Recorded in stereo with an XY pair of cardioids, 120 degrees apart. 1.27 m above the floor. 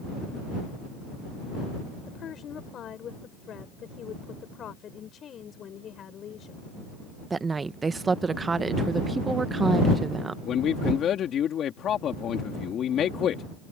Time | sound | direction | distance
2.1 | a woman speaking | 50° left | ?
7.3 | a woman speaking | 25° right | ?
10.5 | a man speaking | 55° left | ?